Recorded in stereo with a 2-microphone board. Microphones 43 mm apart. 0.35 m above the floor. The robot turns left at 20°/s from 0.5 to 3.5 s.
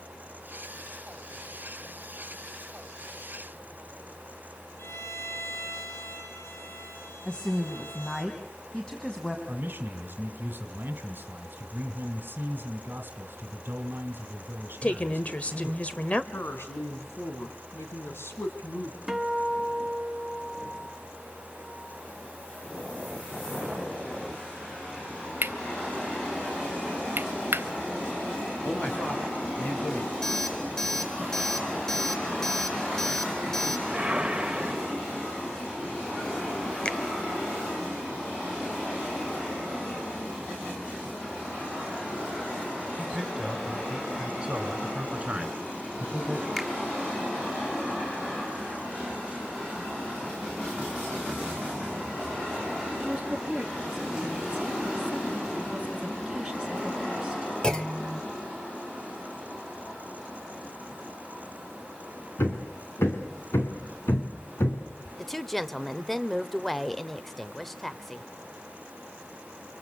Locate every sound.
4.8 s a violin: 80° left, 4 m
7.2 s a woman speaking: 20° left (ahead or behind), 3 m
9.5 s a man speaking: 50° right (ahead or behind), 2 m
14.8 s a woman speaking: 30° left (ahead or behind), 1.4 m
16.3 s a woman speaking: 70° left (ahead or behind), 3 m
19.1 s a guitar: 15° right (ahead or behind), 1.4 m
25.4 s cutlery clinking: 60° right (ahead or behind), 0.8 m
28.6 s a man speaking: 35° left (ahead or behind), 6.5 m
30.2 s an alarm clock: 10° left (ahead or behind), 3 m
33.9 s a whoosh: 20° right (ahead or behind), 1.5 m
36.9 s a finger snap: 25° left (ahead or behind), 0.8 m
43.0 s a man speaking: 5° left (ahead or behind), 4.5 m
44.4 s a man speaking: 25° right (ahead or behind), 5 m
46.6 s a finger snap: 5° left (ahead or behind), 3.5 m
53.0 s a woman speaking: 15° right (ahead or behind), 4.5 m
57.6 s a clunk: 20° left (ahead or behind), 1.5 m
62.4 s hammering: 70° left (ahead or behind), 3.5 m
65.2 s a woman speaking: 5° left (ahead or behind), 0.8 m